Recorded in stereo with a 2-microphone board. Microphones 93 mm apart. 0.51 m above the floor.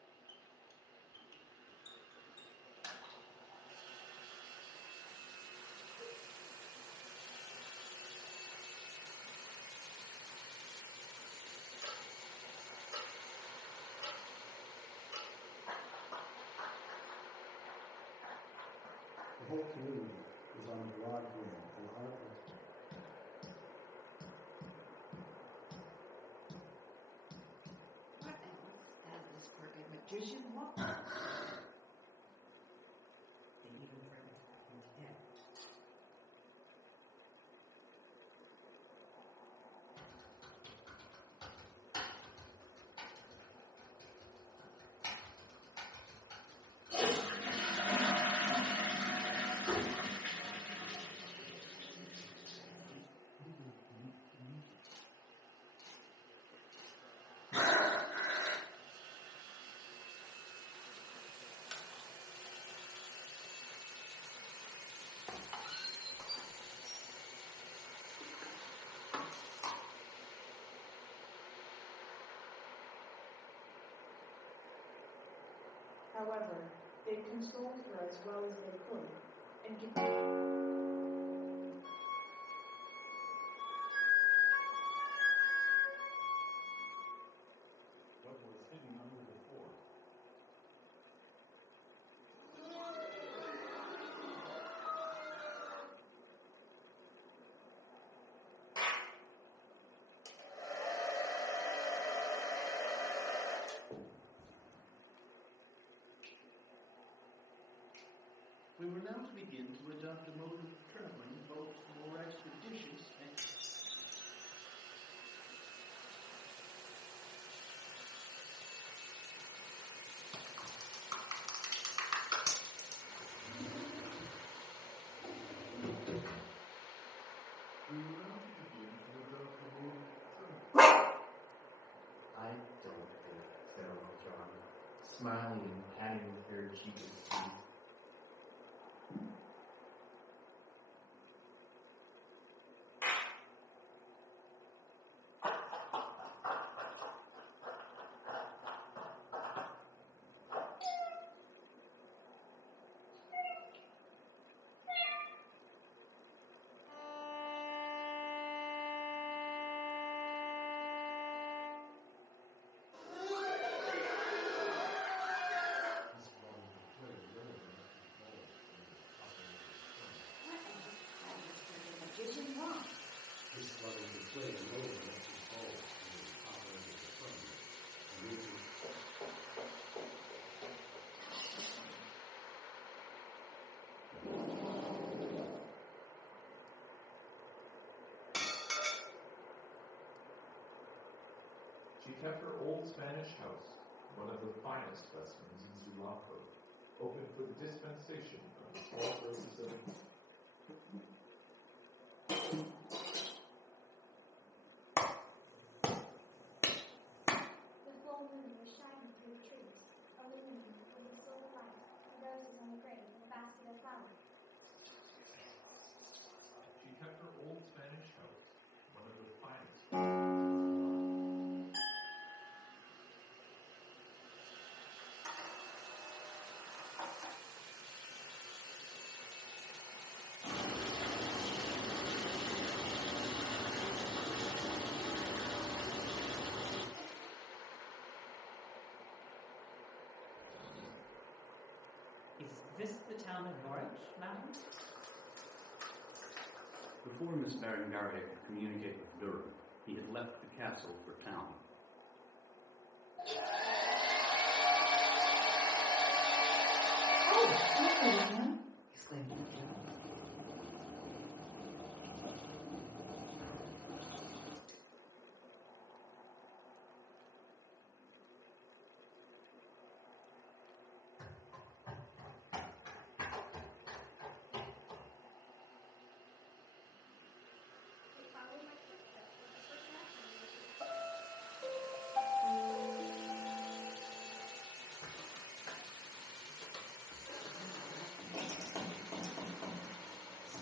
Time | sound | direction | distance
0.3 | a squeak | 40° right (ahead or behind) | 0.7 m
2.8 | a splash | 40° right (ahead or behind) | 1.2 m
6.0 | a cowbell | 20° left (ahead or behind) | 1.6 m
11.8 | ticking | 40° right (ahead or behind) | 0.6 m
15.7 | running footsteps | 25° left (ahead or behind) | 1.3 m
19.4 | a man speaking | 45° left (ahead or behind) | 2 m
22.5 | tapping | 75° left (ahead or behind) | 2 m
28.2 | a woman speaking | 10° right (ahead or behind) | 0.7 m
30.8 | breathing | 55° left (ahead or behind) | 1.9 m
33.6 | a man speaking | 30° right (ahead or behind) | 0.8 m
35.4 | cutlery clinking | 55° left (ahead or behind) | 1.6 m
40.0 | typing on a keyboard | 55° left (ahead or behind) | 2 m
46.9 | a toilet flushing | 25° left (ahead or behind) | 1.1 m
53.4 | a man speaking | 25° left (ahead or behind) | 1.6 m
54.8 | a camera shutter | 45° left (ahead or behind) | 1.6 m
57.5 | breathing | 40° left (ahead or behind) | 2.0 m
61.6 | a splash | 5° left (ahead or behind) | 0.8 m
65.3 | a squeak | 10° right (ahead or behind) | 0.5 m
69.3 | chewing | 40° left (ahead or behind) | 0.7 m
76.1 | a woman speaking | 20° left (ahead or behind) | 1.3 m
80.0 | a guitar | 45° right (ahead or behind) | 0.5 m
81.8 | a flute | 75° left (ahead or behind) | 2 m
88.2 | a man speaking | 45° left (ahead or behind) | 1.6 m
92.3 | laughter | 40° left (ahead or behind) | 1.6 m
94.8 | a piano | 55° left (ahead or behind) | 1.0 m
98.8 | a clap | 65° left (ahead or behind) | 1.6 m
100.2 | a hair dryer | 40° left (ahead or behind) | 0.5 m
103.9 | a finger snap | 40° right (ahead or behind) | 1.1 m
108.8 | a man speaking | 10° right (ahead or behind) | 0.9 m
113.4 | dishes clattering | 35° right (ahead or behind) | 0.7 m
120.3 | a crack | 55° right (ahead or behind) | 1.5 m
123.1 | a drawer | 80° left | 1.4 m
127.9 | a man speaking | 50° left (ahead or behind) | 1.8 m
130.7 | a dog barking | 5° left (ahead or behind) | 0.6 m
132.3 | a man speaking | 55° left (ahead or behind) | 2 m
137.0 | chewing | 45° right (ahead or behind) | 1.1 m
139.1 | a thud | 55° left (ahead or behind) | 0.5 m
143.0 | a clap | 20° left (ahead or behind) | 0.8 m
145.4 | running footsteps | 25° left (ahead or behind) | 1.4 m
150.8 | a cat meowing | 75° left (ahead or behind) | 0.7 m
156.9 | a violin | 85° left | 1.5 m
162.9 | laughter | 5° right (ahead or behind) | 0.7 m
166.1 | a man speaking | 40° left (ahead or behind) | 1.7 m
170.4 | a woman speaking | 10° left (ahead or behind) | 0.9 m
173.5 | a man speaking | 50° right (ahead or behind) | 1.3 m
178.8 | footsteps | 60° left (ahead or behind) | 2 m
181.1 | a sneeze | 65° left (ahead or behind) | 1.9 m
184.1 | tape being pulled | 75° left (ahead or behind) | 1.8 m
188.3 | dishes clattering | centre (ahead or behind) | 0.6 m
192.0 | a man speaking | 55° left (ahead or behind) | 2 m
198.7 | breaking glass | 50° left (ahead or behind) | 2 m
205.0 | a clap | 30° left (ahead or behind) | 0.5 m
207.8 | a woman speaking | 15° left (ahead or behind) | 1.0 m
214.6 | whispering | 20° right (ahead or behind) | 1.2 m
216.8 | a man speaking | 35° left (ahead or behind) | 1.5 m
219.9 | a guitar | 75° left (ahead or behind) | 1.6 m
221.7 | a clink | 70° left (ahead or behind) | 2 m
225.0 | a camera shutter | 40° right (ahead or behind) | 1.3 m
230.4 | boiling | 85° left | 1.2 m
236.9 | crushing | 35° right (ahead or behind) | 1.2 m
240.4 | a drawer | 20° right (ahead or behind) | 0.7 m
242.4 | a man speaking | centre (ahead or behind) | 0.7 m
244.5 | frying | 25° left (ahead or behind) | 1.7 m
247.0 | a man speaking | 20° right (ahead or behind) | 0.6 m
253.2 | a hair dryer | 80° left | 1.5 m
257.2 | a woman speaking | 55° left (ahead or behind) | 1.8 m
259.3 | boiling | 20° left (ahead or behind) | 0.8 m
264.7 | cutlery clinking | 70° left (ahead or behind) | 1.2 m
271.2 | running footsteps | 40° left (ahead or behind) | 1.7 m
278.1 | a woman speaking | 20° right (ahead or behind) | 0.7 m
280.8 | a piano | 15° left (ahead or behind) | 0.8 m
285.0 | a squeak | 50° left (ahead or behind) | 0.6 m
288.2 | writing | 35° left (ahead or behind) | 1.2 m